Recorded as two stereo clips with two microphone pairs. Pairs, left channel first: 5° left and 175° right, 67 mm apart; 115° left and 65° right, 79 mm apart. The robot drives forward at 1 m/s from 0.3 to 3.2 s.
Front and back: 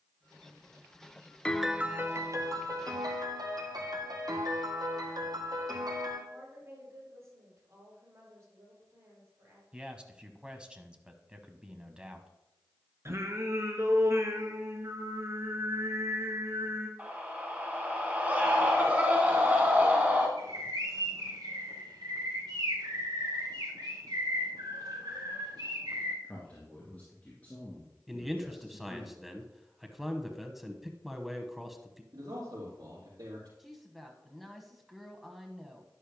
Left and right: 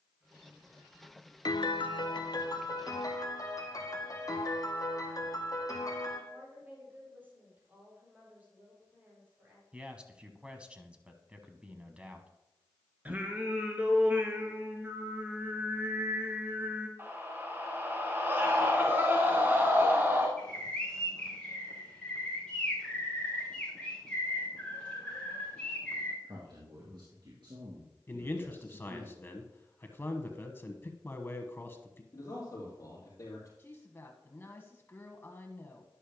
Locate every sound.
1.4 s a piano: 80° left, 0.6 m; by 6.2 s 160° left, 1.7 m
6.3 s a woman speaking: 130° right, 5 m
9.7 s a man speaking: 120° right, 1.0 m
13.1 s singing: 130° right, 1.4 m
17.0 s a scream: 115° right, 1.6 m
20.4 s a bird: 165° right, 3.5 m
26.2 s a man speaking: 60° right, 2.5 m
28.1 s a man speaking: 100° left, 1.1 m
32.1 s a man speaking: 165° left, 4 m
33.6 s a woman speaking: 100° left, 1.1 m